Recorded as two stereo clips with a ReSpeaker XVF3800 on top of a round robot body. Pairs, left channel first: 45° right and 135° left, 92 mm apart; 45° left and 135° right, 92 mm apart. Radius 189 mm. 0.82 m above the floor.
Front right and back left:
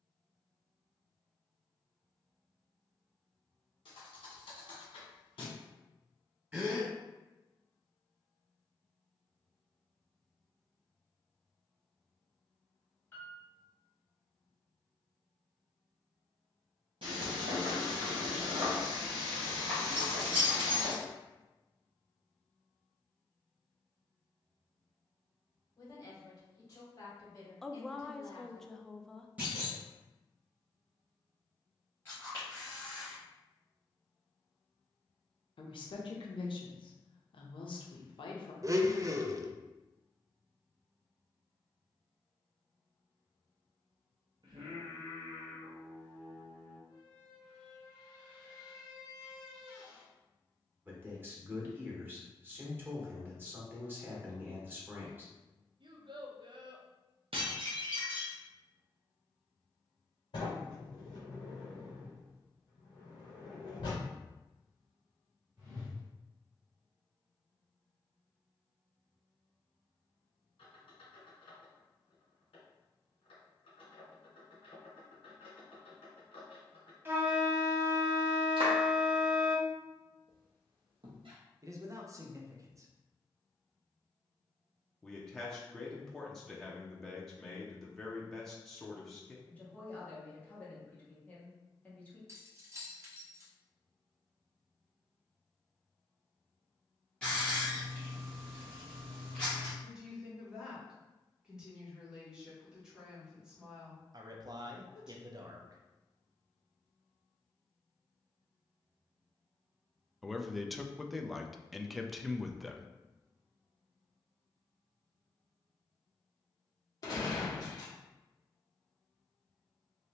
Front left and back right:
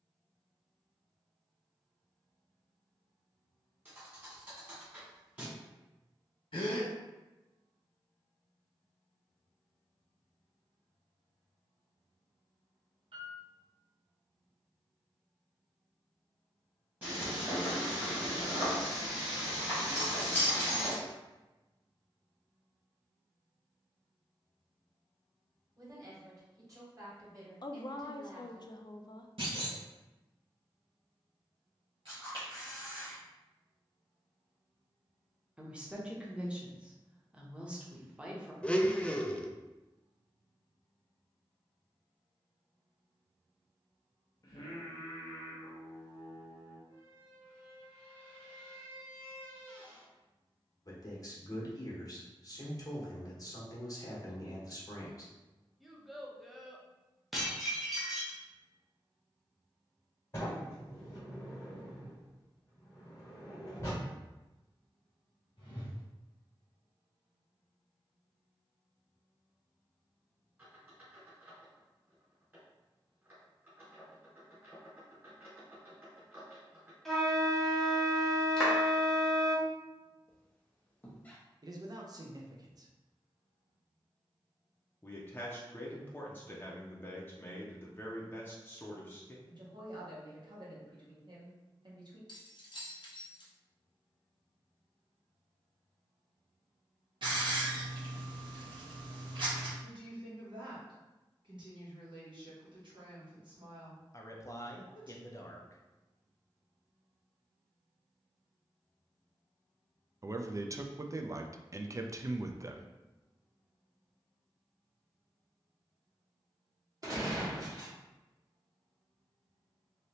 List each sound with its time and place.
3.9 s a thud: 60° right, 1.5 m
6.5 s a gasp: 65° left, 1.5 m
13.1 s a piano: 110° right, 1.2 m
17.0 s frying: 155° left, 0.8 m
19.9 s keys jangling: 125° left, 1.2 m
25.8 s a woman speaking: 85° right, 1.6 m
27.6 s a woman speaking: 40° left, 0.5 m
29.4 s a clunk: 150° right, 1.0 m
32.0 s a camera shutter: 110° right, 0.7 m
35.6 s a woman speaking: 55° right, 0.8 m
38.6 s a blender: 115° left, 0.6 m
44.4 s singing: 95° left, 0.6 m
46.9 s a squeak: 160° right, 1.5 m
50.9 s a man speaking: 75° left, 1.4 m
55.8 s a child speaking: 135° left, 0.8 m
57.3 s dishes clattering: 135° left, 0.8 m
60.3 s a sliding door: 20° right, 0.7 m
65.6 s a whoosh: 75° left, 0.9 m
70.6 s a squeak: 65° right, 1.6 m
77.0 s a flute: 125° left, 1.0 m
78.6 s a clap: 130° left, 1.0 m
80.3 s a squeak: 120° left, 0.8 m
81.6 s a man speaking: 175° right, 0.7 m
85.0 s a man speaking: 30° left, 0.8 m
89.5 s a woman speaking: 115° right, 1.4 m
92.3 s keys jangling: 80° left, 0.9 m
97.2 s a hiss: 120° right, 1.6 m
99.8 s a woman speaking: 145° right, 1.7 m
104.1 s a man speaking: 95° left, 0.6 m
110.2 s a man speaking: 135° right, 0.5 m
117.0 s a gunshot: 85° right, 1.3 m